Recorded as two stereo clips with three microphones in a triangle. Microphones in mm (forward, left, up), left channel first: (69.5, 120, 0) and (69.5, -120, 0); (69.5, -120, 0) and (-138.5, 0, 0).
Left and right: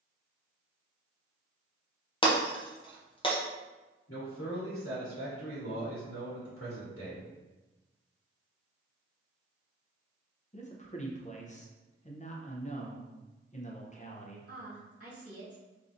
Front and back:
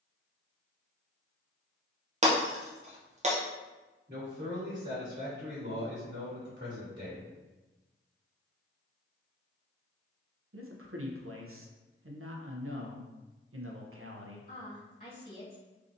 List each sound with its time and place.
2.2 s breaking glass: 130° left, 0.6 m
4.1 s a man speaking: 105° left, 1.2 m
10.5 s a man speaking: 145° left, 0.6 m
14.5 s a woman speaking: 80° right, 2.0 m